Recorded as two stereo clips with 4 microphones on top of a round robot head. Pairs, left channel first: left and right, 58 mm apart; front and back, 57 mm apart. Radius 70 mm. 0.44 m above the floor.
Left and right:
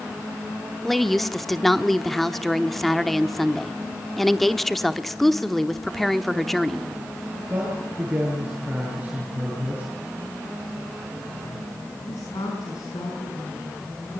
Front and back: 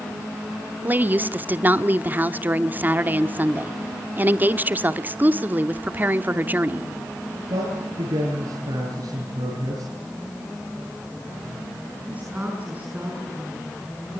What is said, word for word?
Lady Eustace did not leave the house during the Saturday and Sunday, and engaged herself exclusively with preparing for her journey. But begins practicing progress.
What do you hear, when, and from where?
0.8 s a woman speaking: 175° left, 1.1 m
7.5 s a man speaking: 160° right, 8 m
12.1 s a woman speaking: 115° left, 6 m